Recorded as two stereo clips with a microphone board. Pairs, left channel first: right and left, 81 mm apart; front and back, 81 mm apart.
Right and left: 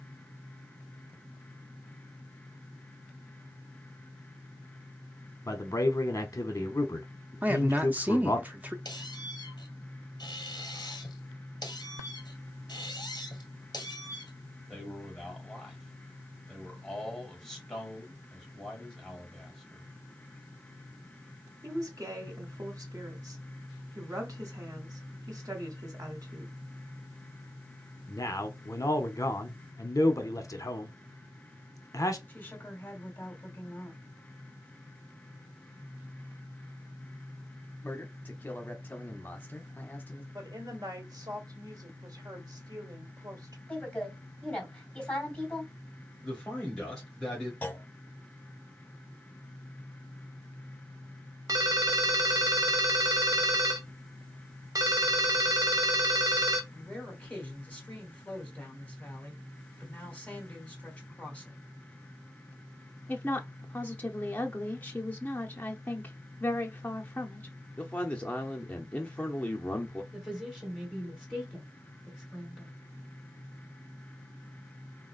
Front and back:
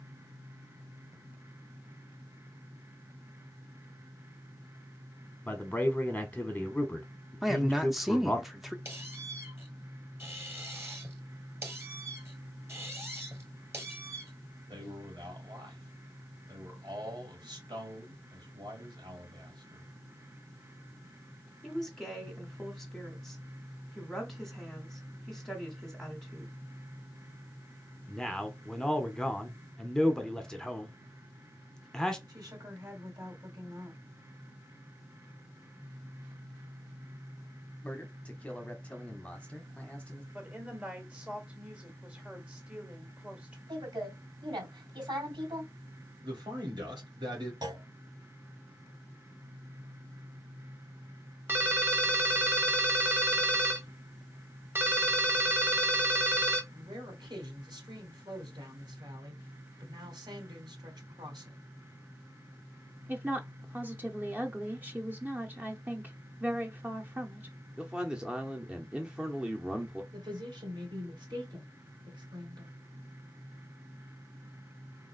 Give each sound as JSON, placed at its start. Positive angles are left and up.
{"t": 5.5, "sound": "a man speaking", "azimuth_deg": -70, "distance_m": 0.9}
{"t": 7.4, "sound": "a man speaking", "azimuth_deg": 95, "distance_m": 0.7}
{"t": 8.8, "sound": "a squeak", "azimuth_deg": -120, "distance_m": 1.3}
{"t": 14.7, "sound": "a man speaking", "azimuth_deg": -170, "distance_m": 2.5}
{"t": 21.6, "sound": "a woman speaking", "azimuth_deg": 85, "distance_m": 1.6}
{"t": 28.1, "sound": "a man speaking", "azimuth_deg": -80, "distance_m": 0.9}
{"t": 32.3, "sound": "a woman speaking", "azimuth_deg": -155, "distance_m": 3.0}
{"t": 37.8, "sound": "a man speaking", "azimuth_deg": -55, "distance_m": 0.9}
{"t": 40.3, "sound": "a woman speaking", "azimuth_deg": 105, "distance_m": 1.8}
{"t": 43.7, "sound": "a woman speaking", "azimuth_deg": -160, "distance_m": 3.0}
{"t": 46.2, "sound": "a man speaking", "azimuth_deg": -170, "distance_m": 2.0}
{"t": 47.6, "sound": "a clunk", "azimuth_deg": -155, "distance_m": 0.7}
{"t": 51.5, "sound": "a ringtone", "azimuth_deg": 120, "distance_m": 1.0}
{"t": 56.7, "sound": "a man speaking", "azimuth_deg": -160, "distance_m": 2.5}
{"t": 63.1, "sound": "a woman speaking", "azimuth_deg": -135, "distance_m": 0.8}
{"t": 67.8, "sound": "a man speaking", "azimuth_deg": -120, "distance_m": 0.7}
{"t": 70.1, "sound": "a woman speaking", "azimuth_deg": -165, "distance_m": 2.0}